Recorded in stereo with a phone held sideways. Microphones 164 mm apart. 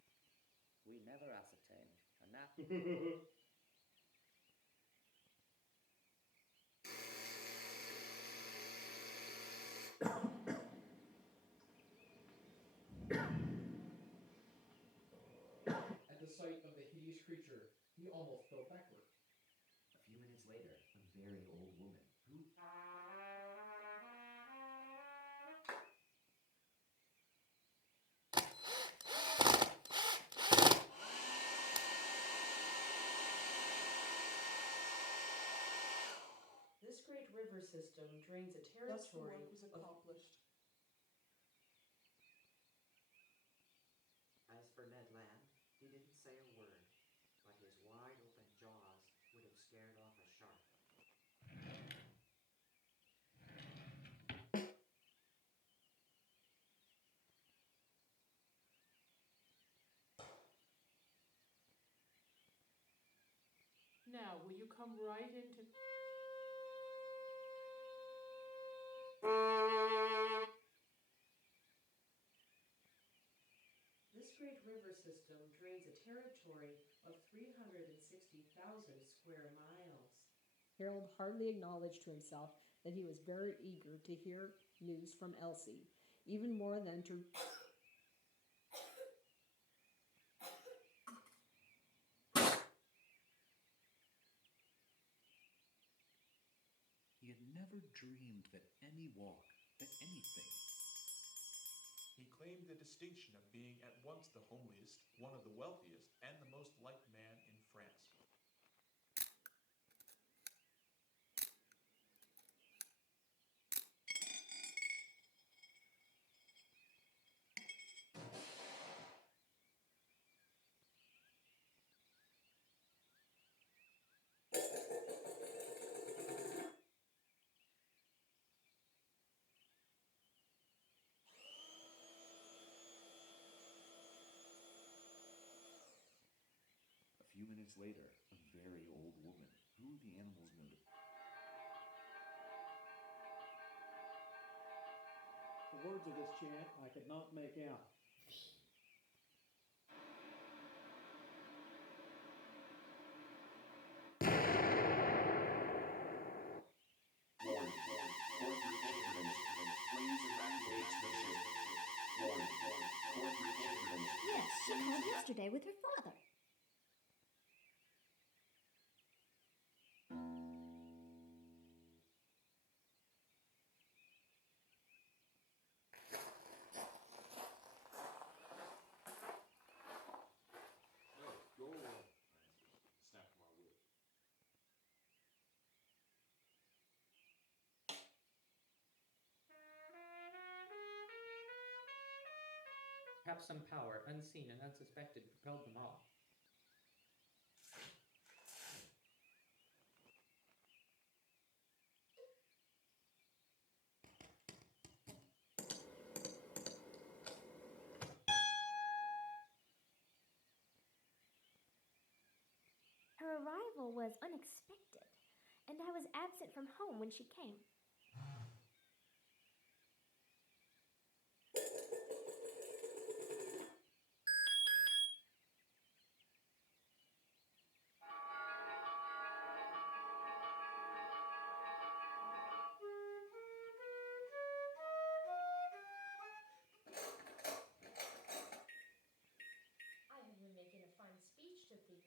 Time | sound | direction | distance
0.8 | a man speaking | 70° right (ahead or behind) | 1.2 m
2.6 | laughter | 70° right (ahead or behind) | 1.9 m
6.8 | a buzzer | 75° left (ahead or behind) | 4 m
10.0 | a cough | 5° right (ahead or behind) | 1.2 m
16.1 | a man speaking | 60° right (ahead or behind) | 4.5 m
19.9 | a man speaking | 45° right (ahead or behind) | 7 m
22.6 | a trumpet | 75° right (ahead or behind) | 5 m
25.6 | a clap | 15° right (ahead or behind) | 5 m
28.3 | a drill | 25° right (ahead or behind) | 0.9 m
30.9 | a hair dryer | 50° left (ahead or behind) | 7 m
36.8 | a woman speaking | 35° right (ahead or behind) | 4.5 m
38.9 | a woman speaking | 25° left (ahead or behind) | 3.5 m
44.5 | a man speaking | 25° right (ahead or behind) | 8.5 m
51.4 | a drawer | 75° left (ahead or behind) | 2 m
54.5 | a snare drum | 55° left (ahead or behind) | 0.8 m
60.2 | a gunshot | 30° left (ahead or behind) | 3.5 m
64.1 | a woman speaking | 10° right (ahead or behind) | 3 m
65.7 | a violin | 30° left (ahead or behind) | 2.5 m
69.2 | a violin | 15° right (ahead or behind) | 0.8 m
74.1 | a woman speaking | 60° right (ahead or behind) | 7.5 m
80.8 | a woman speaking | 35° left (ahead or behind) | 0.8 m
87.3 | a cough | 40° right (ahead or behind) | 5 m
91.1 | crushing | 25° left (ahead or behind) | 6 m
97.2 | a man speaking | 60° left (ahead or behind) | 1.4 m
99.8 | a bell | 75° left (ahead or behind) | 3 m
102.2 | a man speaking | centre (ahead or behind) | 3 m
109.2 | a camera shutter | 80° right | 0.6 m
114.1 | a dropped coin | 60° right (ahead or behind) | 1.2 m
118.1 | an explosion | 25° right (ahead or behind) | 7.5 m
124.5 | dishes clattering | 90° left | 3.5 m
131.2 | a blender | 35° right (ahead or behind) | 6 m
137.2 | a man speaking | 50° left (ahead or behind) | 1.6 m
140.9 | a bell | 40° right (ahead or behind) | 7 m
145.7 | a man speaking | 45° left (ahead or behind) | 1.3 m
148.2 | whispering | 55° right (ahead or behind) | 5 m
149.9 | boiling | 50° right (ahead or behind) | 4.5 m
154.2 | an explosion | 60° left (ahead or behind) | 0.6 m
157.4 | an alarm | 5° left (ahead or behind) | 2.5 m
164.2 | a woman speaking | 50° left (ahead or behind) | 0.9 m
170.1 | a guitar | 50° right (ahead or behind) | 8.5 m
175.9 | footsteps | 70° right (ahead or behind) | 2 m
181.1 | a man speaking | 40° left (ahead or behind) | 7 m
187.9 | a snare drum | 40° right (ahead or behind) | 1.0 m
189.5 | a trumpet | 75° right (ahead or behind) | 2 m
193.2 | a man speaking | 70° right (ahead or behind) | 2.5 m
197.6 | tearing paper | 5° right (ahead or behind) | 6 m
202.2 | a cowbell | 30° left (ahead or behind) | 5 m
204.0 | a zipper | 55° right (ahead or behind) | 1.3 m
205.6 | typing on a keyboard | 10° left (ahead or behind) | 1.7 m
208.3 | a piano | 45° left (ahead or behind) | 3.5 m
213.2 | a woman speaking | 10° left (ahead or behind) | 0.9 m
218.1 | a phone buzzing | 60° left (ahead or behind) | 5 m
221.5 | dishes clattering | 55° right (ahead or behind) | 1.9 m
224.3 | an alarm | 30° right (ahead or behind) | 2 m
228.0 | a bell | 45° left (ahead or behind) | 5.5 m
232.8 | a flute | 20° left (ahead or behind) | 6 m
236.9 | cutlery clinking | 70° left (ahead or behind) | 3 m
238.7 | a microwave | 65° left (ahead or behind) | 2.5 m
240.1 | a woman speaking | 30° right (ahead or behind) | 4.5 m